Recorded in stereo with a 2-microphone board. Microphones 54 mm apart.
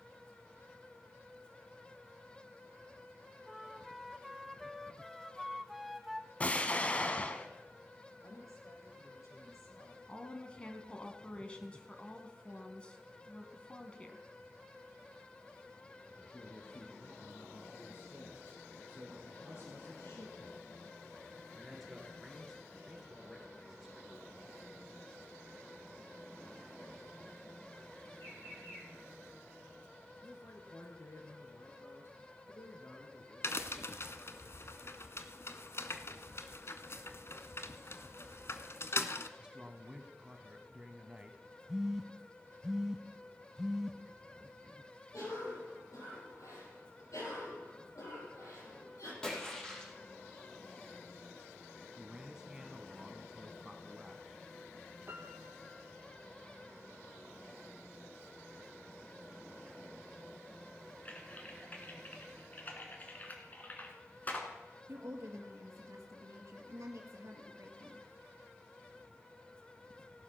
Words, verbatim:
All the mechanical operations for all the forms were performed here. Strong wind caught her during the night. He ran his hand along until he caught the latch. You're older than me, suggested the agent, and that makes it harder to break in.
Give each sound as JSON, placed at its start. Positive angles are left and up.
{"t": 3.5, "sound": "a flute", "side_deg": -5, "distance_m": 0.5}
{"t": 6.4, "sound": "an explosion", "side_deg": 25, "distance_m": 1.1}
{"t": 8.2, "sound": "a woman speaking", "side_deg": 70, "distance_m": 5.5}
{"t": 10.1, "sound": "a woman speaking", "side_deg": 20, "distance_m": 1.8}
{"t": 16.1, "sound": "a man speaking", "side_deg": 50, "distance_m": 2.0}
{"t": 21.5, "sound": "a man speaking", "side_deg": -5, "distance_m": 3.5}
{"t": 28.2, "sound": "a bird", "side_deg": 55, "distance_m": 3.5}
{"t": 30.2, "sound": "a man speaking", "side_deg": 55, "distance_m": 2.5}
{"t": 33.4, "sound": "a crack", "side_deg": 50, "distance_m": 0.9}
{"t": 39.4, "sound": "a man speaking", "side_deg": -15, "distance_m": 1.6}
{"t": 41.7, "sound": "a phone buzzing", "side_deg": -10, "distance_m": 0.9}
{"t": 45.1, "sound": "a cough", "side_deg": 75, "distance_m": 6.0}
{"t": 49.2, "sound": "a splash", "side_deg": 15, "distance_m": 5.0}
{"t": 52.0, "sound": "a man speaking", "side_deg": -10, "distance_m": 1.2}
{"t": 55.1, "sound": "a piano", "side_deg": -45, "distance_m": 1.8}
{"t": 61.0, "sound": "typing on a keyboard", "side_deg": 30, "distance_m": 2.5}
{"t": 64.9, "sound": "a woman speaking", "side_deg": -50, "distance_m": 1.9}